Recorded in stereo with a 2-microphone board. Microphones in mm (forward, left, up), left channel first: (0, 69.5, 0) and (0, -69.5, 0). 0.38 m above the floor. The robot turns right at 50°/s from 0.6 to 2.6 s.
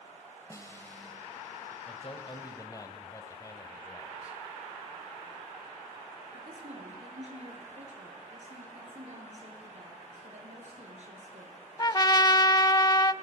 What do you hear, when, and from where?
0.5 s a snare drum: 25° left (ahead or behind), 2.5 m; by 1.1 s centre (ahead or behind), 2.5 m
1.9 s a man speaking: 110° left, 2 m; by 4.4 s 150° left, 2 m
6.3 s a woman speaking: 55° right (ahead or behind), 7 m
11.8 s a trumpet: 30° left (ahead or behind), 0.6 m